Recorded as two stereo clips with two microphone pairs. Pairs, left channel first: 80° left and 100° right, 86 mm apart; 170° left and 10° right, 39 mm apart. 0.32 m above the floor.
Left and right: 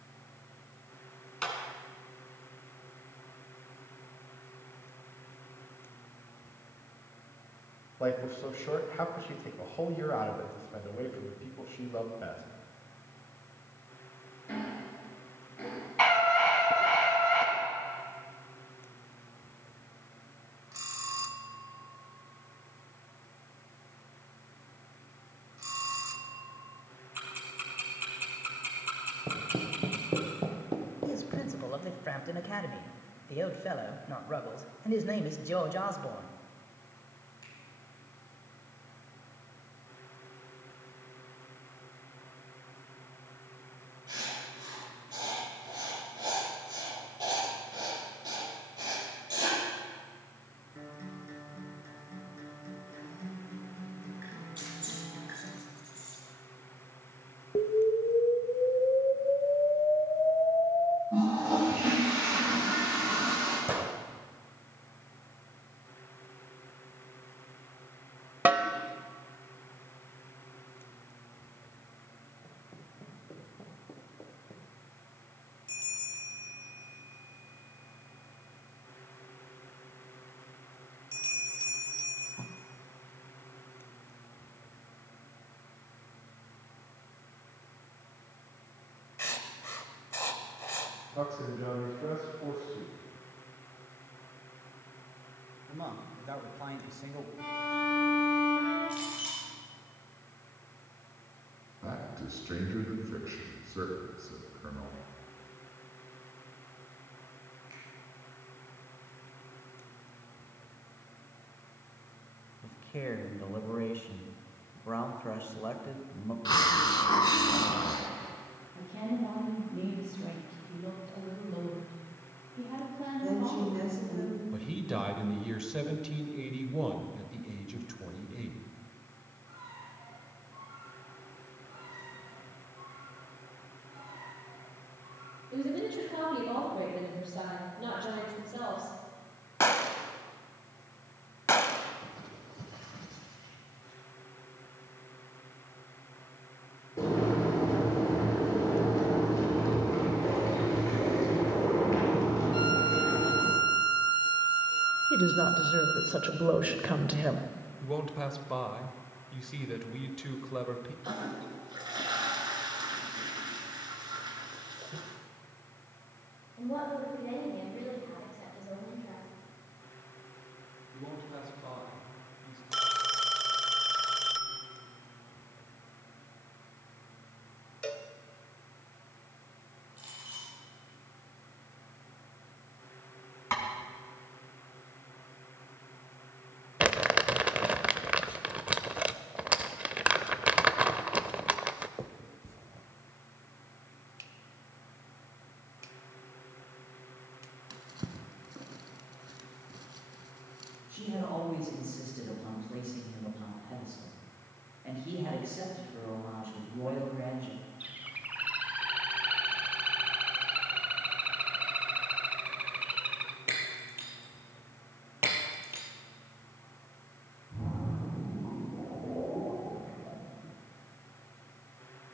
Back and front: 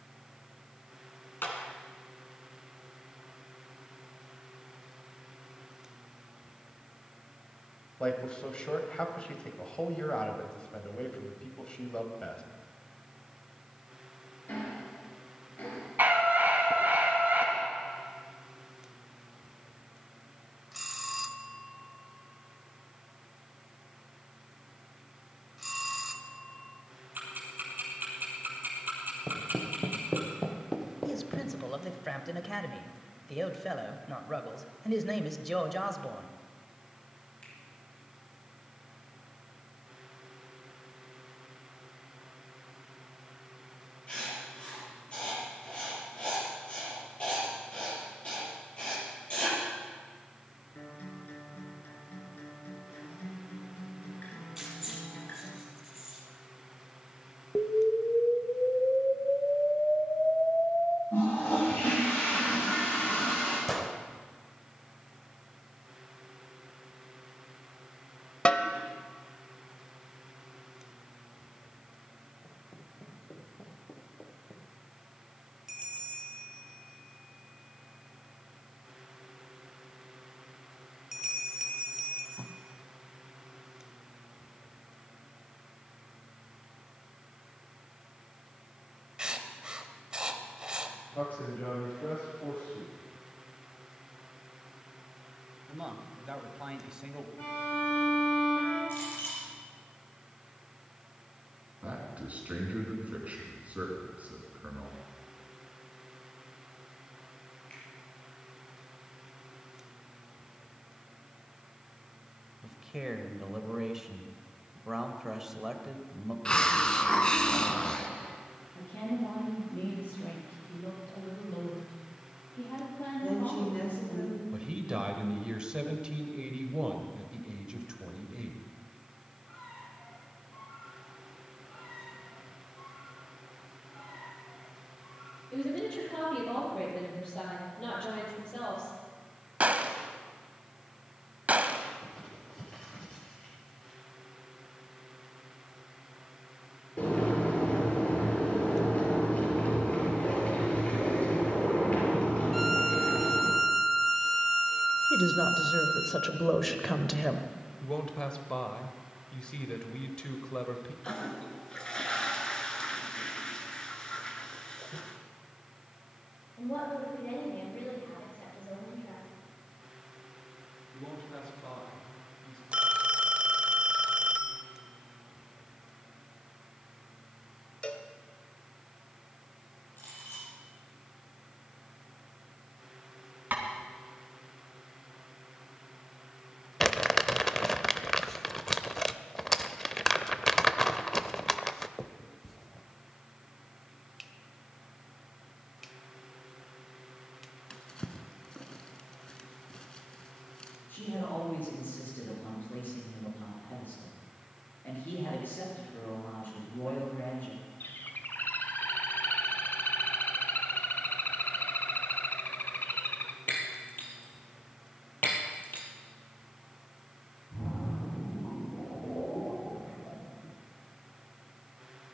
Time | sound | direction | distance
1.4 | a clap | 155° left | 2.5 m
8.0 | a man speaking | 120° left | 1.8 m
14.5 | ticking | 145° left | 3.5 m
16.0 | a scream | straight ahead | 3 m
20.7 | a bell | 95° right | 0.7 m
27.1 | ticking | 40° right | 4 m
29.3 | footsteps | 60° right | 2.0 m
31.1 | a man speaking | 85° left | 1.1 m
37.4 | a finger snap | 120° left | 4 m
44.1 | writing | 135° right | 7.5 m
50.8 | a guitar | 160° right | 2.5 m
54.6 | keys jangling | 90° right | 7.5 m
57.5 | an explosion | 95° left | 0.6 m
61.1 | a toilet flushing | 170° right | 7.5 m
63.7 | a gunshot | 115° right | 1.3 m
68.5 | a snare drum | 150° right | 1.0 m
72.4 | footsteps | 155° left | 4.5 m
75.7 | a bell | 70° left | 2.5 m
82.4 | tape being pulled | 15° left | 1.8 m
89.2 | writing | 40° left | 1.1 m
91.1 | a man speaking | 150° right | 9 m
95.7 | a man speaking | 75° right | 1.4 m
97.4 | a violin | straight behind | 7 m
98.9 | a clink | 175° right | 5.5 m
101.8 | a man speaking | 55° right | 4 m
107.7 | a finger snap | 135° right | 5.5 m
112.6 | a man speaking | 55° left | 1.2 m
116.5 | a hiss | 105° left | 0.9 m
118.8 | a woman speaking | 160° right | 6.5 m
123.2 | a woman speaking | 150° right | 5.5 m
124.5 | a man speaking | 35° right | 1.6 m
129.5 | a squeak | 140° right | 4.5 m
135.5 | a woman speaking | 125° right | 7.5 m
139.6 | a gunshot | 25° left | 0.8 m
142.0 | crumpling | 125° right | 8 m
147.0 | boiling | 130° left | 7.5 m
152.5 | a violin | 85° left | 1.4 m
155.1 | a woman speaking | 110° right | 1.0 m
157.8 | a man speaking | 155° left | 1.1 m
161.0 | a toilet flushing | 125° right | 1.5 m
166.6 | a woman speaking | 130° left | 7 m
170.9 | a man speaking | 125° right | 5 m
172.7 | a phone ringing | 25° right | 0.5 m
177.8 | a cowbell | 145° left | 1.0 m
180.0 | a clink | 170° right | 5.5 m
183.5 | tapping | 20° left | 3 m
186.8 | crumpling | 130° right | 0.5 m
192.0 | a finger snap | 100° right | 0.8 m
197.7 | a drawer | 125° right | 1.1 m
200.9 | a man speaking | 165° right | 6 m
207.8 | a bird | 170° right | 0.6 m
213.5 | breaking glass | 160° right | 2.5 m
217.5 | a splash | 175° left | 7 m